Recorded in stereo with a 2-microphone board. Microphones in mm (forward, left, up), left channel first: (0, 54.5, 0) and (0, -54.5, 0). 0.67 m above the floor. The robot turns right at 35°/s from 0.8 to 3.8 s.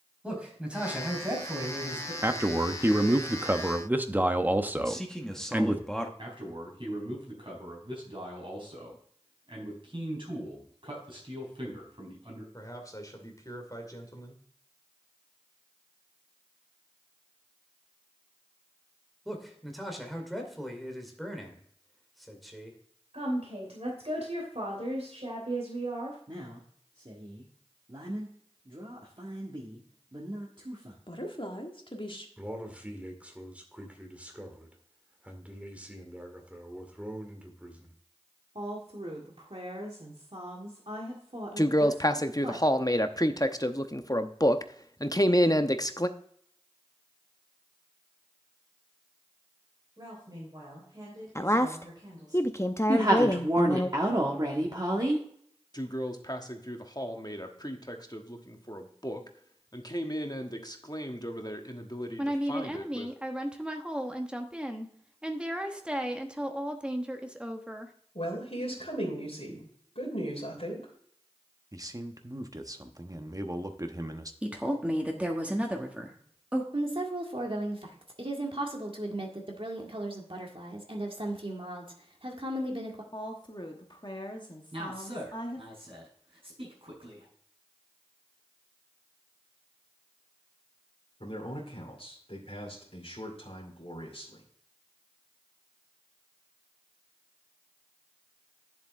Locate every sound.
0.2 s a man speaking: 170° right, 4 m; by 2.1 s 125° right, 4 m
2.2 s a man speaking: 25° right (ahead or behind), 0.7 m; by 5.8 s 15° right (ahead or behind), 0.7 m
4.8 s a man speaking: 5° left (ahead or behind), 1.3 m
6.2 s a man speaking: 50° right (ahead or behind), 4.5 m
12.5 s a man speaking: 35° left (ahead or behind), 2 m
19.2 s a man speaking: centre (ahead or behind), 2 m
23.1 s a woman speaking: 75° right (ahead or behind), 3 m
26.3 s a man speaking: 45° right (ahead or behind), 1.6 m
31.1 s a woman speaking: 50° left (ahead or behind), 1.6 m
32.4 s a man speaking: 10° right (ahead or behind), 1.9 m
38.5 s a woman speaking: 65° right (ahead or behind), 1.6 m
41.6 s a man speaking: 35° left (ahead or behind), 0.6 m
50.0 s a woman speaking: 40° right (ahead or behind), 3.5 m
51.4 s a woman speaking: 25° left (ahead or behind), 0.5 m
52.9 s a woman speaking: 35° right (ahead or behind), 1.4 m
55.7 s a man speaking: 35° left (ahead or behind), 1.2 m
62.2 s a woman speaking: 10° right (ahead or behind), 1.1 m
68.2 s a woman speaking: 70° left (ahead or behind), 3 m
71.7 s a man speaking: 35° right (ahead or behind), 0.8 m
74.4 s a woman speaking: 15° right (ahead or behind), 1.2 m
76.7 s a woman speaking: 55° right (ahead or behind), 1.8 m
83.1 s a woman speaking: 45° left (ahead or behind), 1.0 m
84.7 s a man speaking: 55° right (ahead or behind), 6.5 m
91.2 s a man speaking: 60° left (ahead or behind), 2.5 m